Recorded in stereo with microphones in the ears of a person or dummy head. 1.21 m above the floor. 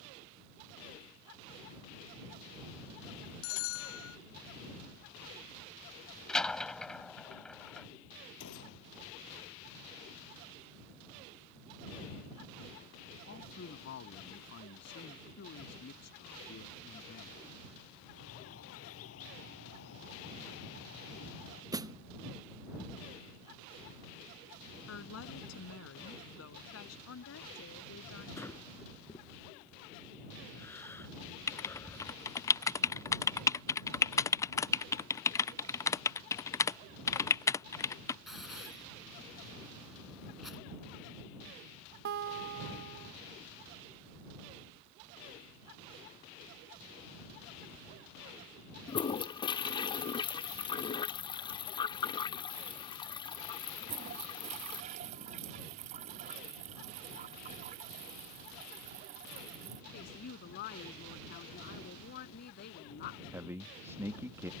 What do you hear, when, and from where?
3.4 s a bell: 80° left
6.3 s a door slam: 5° left (ahead or behind)
8.4 s a gunshot: 70° left (ahead or behind)
13.3 s a man speaking: 60° left (ahead or behind)
18.1 s a bird: 75° left (ahead or behind)
21.7 s a snare drum: 15° right (ahead or behind)
24.9 s a woman speaking: 85° left
27.1 s a woman speaking: 75° left (ahead or behind)
28.4 s breathing: 15° left (ahead or behind)
31.5 s writing: 20° left (ahead or behind)
38.3 s a hiss: centre (ahead or behind)
42.0 s a guitar: 45° right (ahead or behind)
48.9 s a toilet flushing: 25° left (ahead or behind)
53.8 s a toilet flushing: 35° right (ahead or behind)
59.9 s a woman speaking: 55° left (ahead or behind)
63.3 s a man speaking: 10° right (ahead or behind)